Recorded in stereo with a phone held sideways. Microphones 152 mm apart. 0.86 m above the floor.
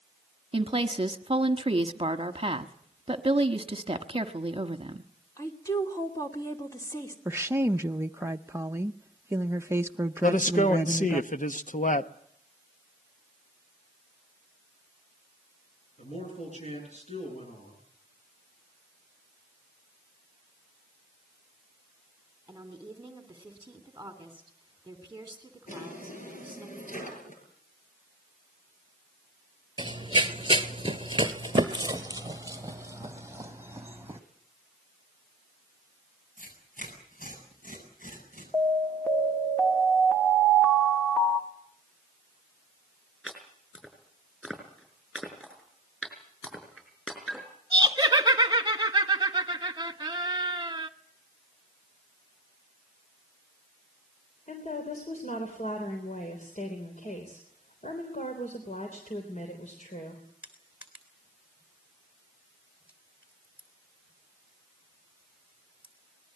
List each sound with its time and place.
0.5 s a woman speaking: 40° right (ahead or behind), 1.3 m
5.4 s a woman speaking: 20° left (ahead or behind), 2.5 m
7.2 s a woman speaking: 15° right (ahead or behind), 0.7 m
10.2 s a man speaking: 55° left (ahead or behind), 1.0 m
16.0 s a man speaking: 50° left (ahead or behind), 9.5 m
22.5 s a woman speaking: 15° right (ahead or behind), 3.5 m
25.7 s a drawer: 55° left (ahead or behind), 7.5 m
29.8 s running footsteps: 30° right (ahead or behind), 1.1 m; by 34.2 s 15° right (ahead or behind), 2.5 m
36.4 s tearing paper: 65° left (ahead or behind), 7.5 m
38.5 s an alarm: 15° left (ahead or behind), 2 m
43.3 s chopping: 5° left (ahead or behind), 5.5 m
47.7 s laughter: 25° right (ahead or behind), 1.4 m
54.5 s a woman speaking: 55° left (ahead or behind), 3 m
60.4 s crushing: 10° right (ahead or behind), 3.5 m